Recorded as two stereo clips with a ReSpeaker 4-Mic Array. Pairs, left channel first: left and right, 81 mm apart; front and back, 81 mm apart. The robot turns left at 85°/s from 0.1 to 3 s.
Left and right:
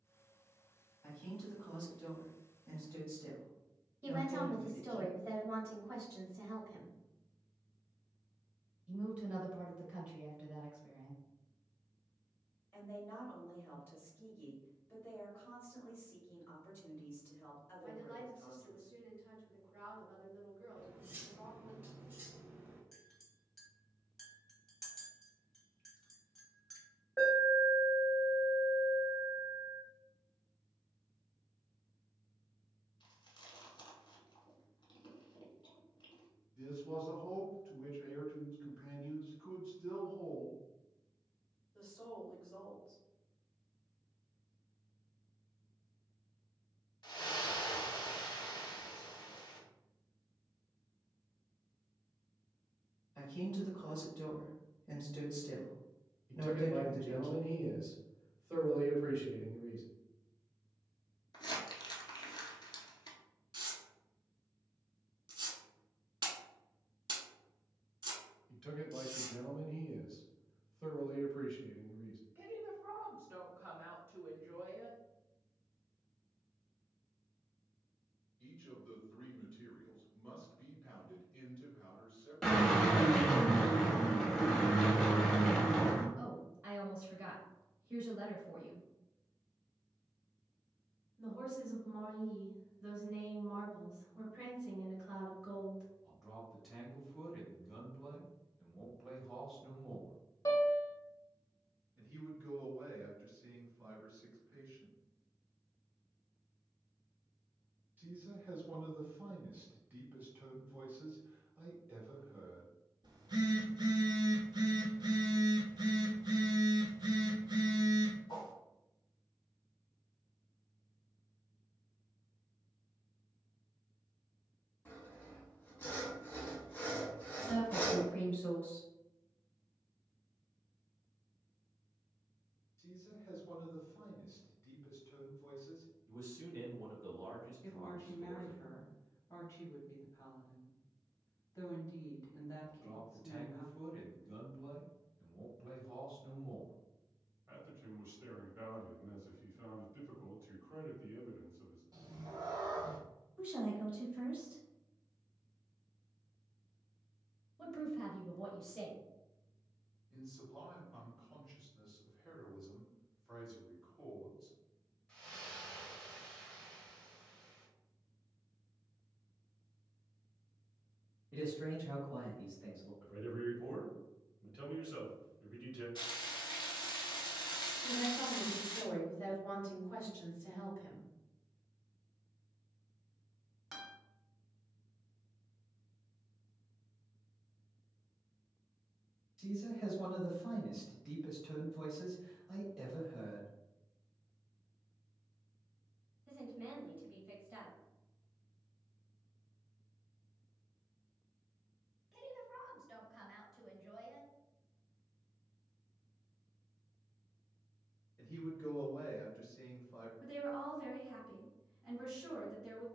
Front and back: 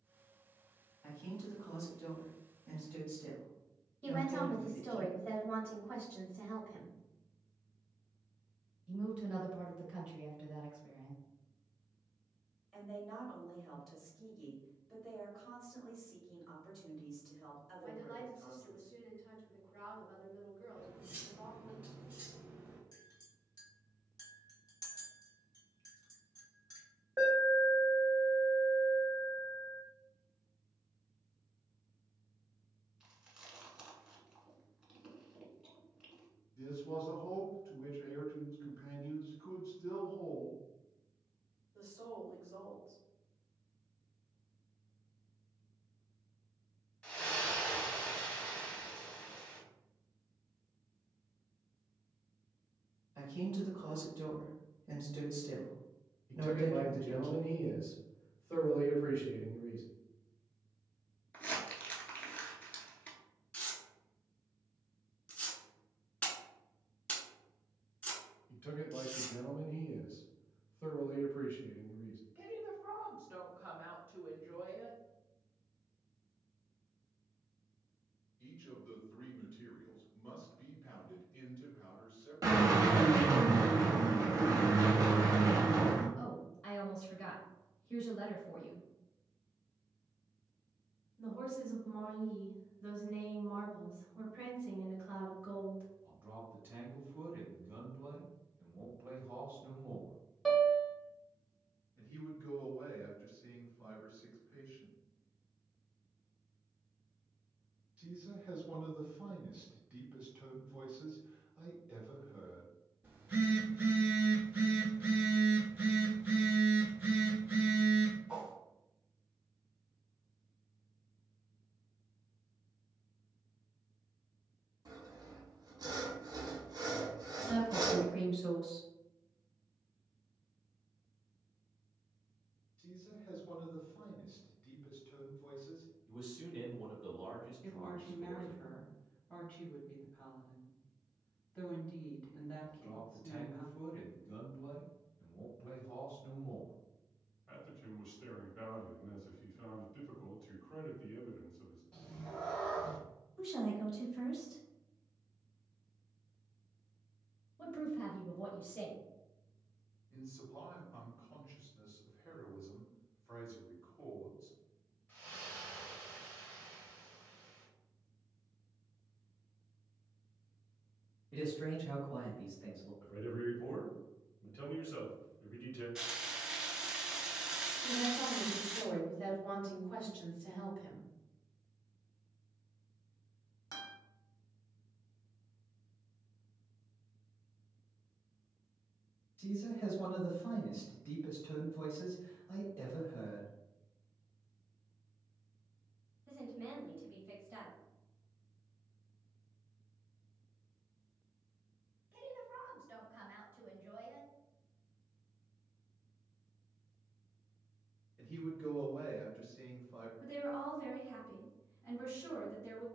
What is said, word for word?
I came to the closet door and stood still. He no went on with his story without wanting questions to help him. He moved to another part of the country after that experience. And they not only help Tuskegee, but they are constantly seeking opportunities to help other My delighted causes. sister was soon in touch with a crowd of other little girls with all kinds. This was a hope to which Ayrton's companions could still hold. The soul exalts. I came to the closet door and stood still. He no took it like the gentleman he is, thoroughly appreciating the reason. He took it like the gentleman he is, thoroughly appreciating the reason. Pity the frogs don't come out to enjoy it. Each of the three materials must be pounded into powder separately. Oh, I almost forgot. Here's a letter for you. The horses of Marli, those neighing marvels, were prancing in a cloud of gold. I'll drop the tanglefoot and the gunplay and won't play hoss no more. And he would go away after seeing five or six patients. Caesar has one of the finest, deepest toned voices I ever heard. I've got some cream sauce. Caesar has one of the finest, deepest toned voices. He was soon in one of the largest if Archie married her, Archie would be the paladin. Though indeed, in that case, drop the tanglefoot and the gunplay, and won't play hoss no more. Atherton was staring about him as if he found it difficult to credit the evidence of his. Who shall I go to first? What proof have you of what you say? In sublime unconsciousness of heroism, Fraser records. It is strange how quiet these things look. I've read every report. But tell me yourself, every detail. He went on with his story without wanting questions to help him. Caesar has one of the finest, deepest toned voices I ever heard. Isn't manly to be fixed up. Pity the frogs don't come out to enjoy it. And he would go away after seeing five. They were all very happy, and were sure that there would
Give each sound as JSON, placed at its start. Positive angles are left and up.
{"t": 1.0, "sound": "a man speaking", "azimuth_deg": 55, "distance_m": 1.6}
{"t": 4.0, "sound": "a woman speaking", "azimuth_deg": -55, "distance_m": 1.6}
{"t": 8.9, "sound": "a woman speaking", "azimuth_deg": -135, "distance_m": 0.9}
{"t": 12.7, "sound": "a woman speaking", "azimuth_deg": 85, "distance_m": 1.6}
{"t": 17.8, "sound": "a woman speaking", "azimuth_deg": -35, "distance_m": 1.7}
{"t": 20.8, "sound": "cutlery clinking", "azimuth_deg": -130, "distance_m": 0.6}
{"t": 22.9, "sound": "a clink", "azimuth_deg": 0, "distance_m": 0.8}
{"t": 27.2, "sound": "an alarm", "azimuth_deg": 150, "distance_m": 1.3}
{"t": 33.0, "sound": "chewing", "azimuth_deg": 95, "distance_m": 0.8}
{"t": 36.6, "sound": "a man speaking", "azimuth_deg": -20, "distance_m": 1.9}
{"t": 41.7, "sound": "a woman speaking", "azimuth_deg": 165, "distance_m": 1.1}
{"t": 47.0, "sound": "a splash", "azimuth_deg": 75, "distance_m": 0.6}
{"t": 53.1, "sound": "a man speaking", "azimuth_deg": 145, "distance_m": 1.2}
{"t": 56.3, "sound": "a man speaking", "azimuth_deg": -25, "distance_m": 1.5}
{"t": 61.3, "sound": "crumpling", "azimuth_deg": 70, "distance_m": 0.6}
{"t": 63.5, "sound": "tearing paper", "azimuth_deg": -75, "distance_m": 0.6}
{"t": 68.5, "sound": "a man speaking", "azimuth_deg": 15, "distance_m": 1.0}
{"t": 72.3, "sound": "a woman speaking", "azimuth_deg": -130, "distance_m": 1.2}
{"t": 78.4, "sound": "a man speaking", "azimuth_deg": 40, "distance_m": 1.5}
{"t": 82.4, "sound": "a drill", "azimuth_deg": 175, "distance_m": 0.8}
{"t": 86.2, "sound": "a woman speaking", "azimuth_deg": -70, "distance_m": 0.9}
{"t": 91.2, "sound": "a woman speaking", "azimuth_deg": -150, "distance_m": 1.3}
{"t": 96.0, "sound": "a man speaking", "azimuth_deg": 180, "distance_m": 1.0}
{"t": 100.5, "sound": "a piano", "azimuth_deg": 95, "distance_m": 0.6}
{"t": 102.0, "sound": "a man speaking", "azimuth_deg": -35, "distance_m": 1.6}
{"t": 108.0, "sound": "a man speaking", "azimuth_deg": -125, "distance_m": 1.1}
{"t": 113.0, "sound": "a phone buzzing", "azimuth_deg": -110, "distance_m": 0.9}
{"t": 118.3, "sound": "a whoosh", "azimuth_deg": 105, "distance_m": 0.8}
{"t": 124.8, "sound": "sawing", "azimuth_deg": 160, "distance_m": 0.7}
{"t": 127.4, "sound": "a woman speaking", "azimuth_deg": 90, "distance_m": 0.9}
{"t": 132.8, "sound": "a man speaking", "azimuth_deg": 60, "distance_m": 1.1}
{"t": 136.1, "sound": "a man speaking", "azimuth_deg": -100, "distance_m": 1.6}
{"t": 137.6, "sound": "a woman speaking", "azimuth_deg": 65, "distance_m": 1.2}
{"t": 142.6, "sound": "a man speaking", "azimuth_deg": -10, "distance_m": 1.2}
{"t": 147.5, "sound": "a man speaking", "azimuth_deg": -80, "distance_m": 1.4}
{"t": 151.9, "sound": "a cat meowing", "azimuth_deg": -75, "distance_m": 0.8}
{"t": 153.4, "sound": "a woman speaking", "azimuth_deg": -105, "distance_m": 1.0}
{"t": 157.6, "sound": "a woman speaking", "azimuth_deg": 15, "distance_m": 0.9}
{"t": 160.1, "sound": "a man speaking", "azimuth_deg": -5, "distance_m": 1.5}
{"t": 165.1, "sound": "a splash", "azimuth_deg": 30, "distance_m": 1.0}
{"t": 171.3, "sound": "a man speaking", "azimuth_deg": -80, "distance_m": 1.2}
{"t": 173.0, "sound": "a man speaking", "azimuth_deg": -30, "distance_m": 1.3}
{"t": 175.9, "sound": "frying", "azimuth_deg": 100, "distance_m": 0.6}
{"t": 177.8, "sound": "a woman speaking", "azimuth_deg": 60, "distance_m": 1.2}
{"t": 183.7, "sound": "a guitar", "azimuth_deg": -5, "distance_m": 0.9}
{"t": 189.4, "sound": "a man speaking", "azimuth_deg": -10, "distance_m": 1.1}
{"t": 196.3, "sound": "a woman speaking", "azimuth_deg": -140, "distance_m": 1.4}
{"t": 202.1, "sound": "a woman speaking", "azimuth_deg": -170, "distance_m": 1.1}
{"t": 208.2, "sound": "a man speaking", "azimuth_deg": 115, "distance_m": 1.0}
{"t": 210.2, "sound": "a woman speaking", "azimuth_deg": -20, "distance_m": 1.9}